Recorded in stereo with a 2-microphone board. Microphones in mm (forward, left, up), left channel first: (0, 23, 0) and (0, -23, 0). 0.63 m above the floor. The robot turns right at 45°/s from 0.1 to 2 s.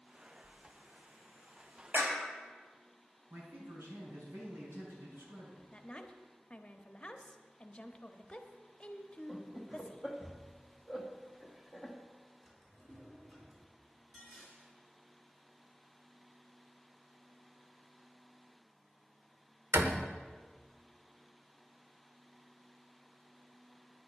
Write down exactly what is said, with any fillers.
My feverish hand has vainly attempted to describe it. That night, I ran from the house and jumped over the cliff into the sea.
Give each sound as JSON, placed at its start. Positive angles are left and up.
{"t": 0.4, "sound": "a whoosh", "side_deg": -45, "distance_m": 1.0}
{"t": 1.9, "sound": "a clap", "side_deg": -50, "distance_m": 2.5}
{"t": 3.3, "sound": "a man speaking", "side_deg": -70, "distance_m": 4.5}
{"t": 5.7, "sound": "a woman speaking", "side_deg": 25, "distance_m": 0.9}
{"t": 9.3, "sound": "laughter", "side_deg": -10, "distance_m": 1.5}
{"t": 12.4, "sound": "a drawer", "side_deg": 0, "distance_m": 3.5}
{"t": 14.1, "sound": "dishes clattering", "side_deg": -5, "distance_m": 5.0}
{"t": 19.7, "sound": "a door slam", "side_deg": -75, "distance_m": 1.0}